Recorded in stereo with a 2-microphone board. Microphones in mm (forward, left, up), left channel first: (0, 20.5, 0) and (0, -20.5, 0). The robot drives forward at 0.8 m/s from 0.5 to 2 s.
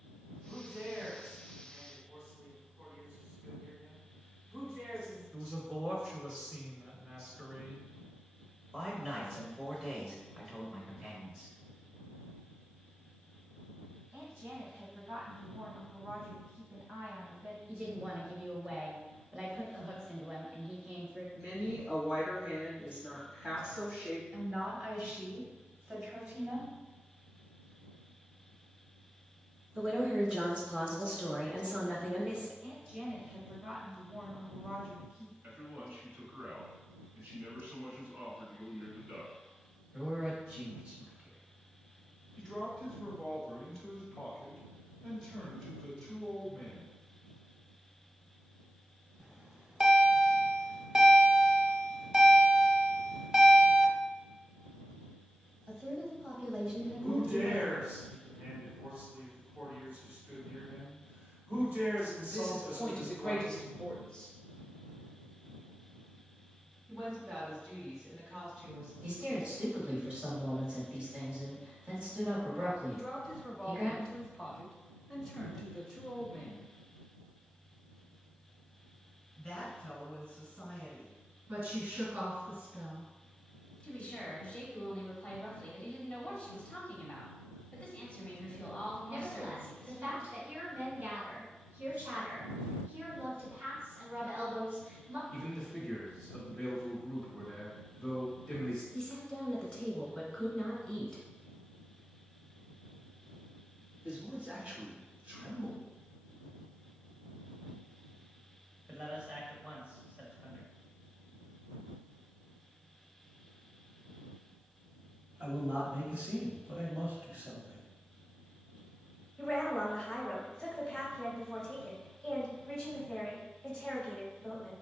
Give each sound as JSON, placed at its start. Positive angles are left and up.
{"t": 0.5, "sound": "a man speaking", "side_deg": -55, "distance_m": 1.5}
{"t": 5.3, "sound": "a man speaking", "side_deg": -20, "distance_m": 0.9}
{"t": 8.7, "sound": "a man speaking", "side_deg": -10, "distance_m": 0.9}
{"t": 14.1, "sound": "a woman speaking", "side_deg": -50, "distance_m": 1.5}
{"t": 17.7, "sound": "a woman speaking", "side_deg": -25, "distance_m": 1.0}
{"t": 21.4, "sound": "a woman speaking", "side_deg": -30, "distance_m": 1.6}
{"t": 24.3, "sound": "a woman speaking", "side_deg": -45, "distance_m": 1.6}
{"t": 29.8, "sound": "a woman speaking", "side_deg": -25, "distance_m": 1.3}
{"t": 32.6, "sound": "a woman speaking", "side_deg": -25, "distance_m": 1.0}
{"t": 35.4, "sound": "a man speaking", "side_deg": -40, "distance_m": 1.3}
{"t": 39.9, "sound": "a man speaking", "side_deg": -25, "distance_m": 1.4}
{"t": 42.4, "sound": "a man speaking", "side_deg": 10, "distance_m": 1.2}
{"t": 49.2, "sound": "a bell", "side_deg": -15, "distance_m": 0.6}
{"t": 55.7, "sound": "a woman speaking", "side_deg": -20, "distance_m": 1.1}
{"t": 57.0, "sound": "a man speaking", "side_deg": -40, "distance_m": 1.8}
{"t": 62.3, "sound": "a woman speaking", "side_deg": 20, "distance_m": 1.1}
{"t": 66.9, "sound": "a woman speaking", "side_deg": -10, "distance_m": 1.8}
{"t": 69.0, "sound": "a man speaking", "side_deg": -30, "distance_m": 1.5}
{"t": 72.9, "sound": "a man speaking", "side_deg": -5, "distance_m": 0.9}
{"t": 79.4, "sound": "a woman speaking", "side_deg": 25, "distance_m": 1.5}
{"t": 81.5, "sound": "a woman speaking", "side_deg": -40, "distance_m": 2.0}
{"t": 83.8, "sound": "a woman speaking", "side_deg": 30, "distance_m": 1.1}
{"t": 89.1, "sound": "a woman speaking", "side_deg": -45, "distance_m": 1.7}
{"t": 95.3, "sound": "a man speaking", "side_deg": 0, "distance_m": 1.3}
{"t": 98.9, "sound": "a woman speaking", "side_deg": 20, "distance_m": 1.1}
{"t": 104.0, "sound": "a man speaking", "side_deg": -35, "distance_m": 1.6}
{"t": 108.9, "sound": "a man speaking", "side_deg": -30, "distance_m": 0.9}
{"t": 115.4, "sound": "a man speaking", "side_deg": -45, "distance_m": 1.2}
{"t": 119.4, "sound": "a woman speaking", "side_deg": 10, "distance_m": 1.1}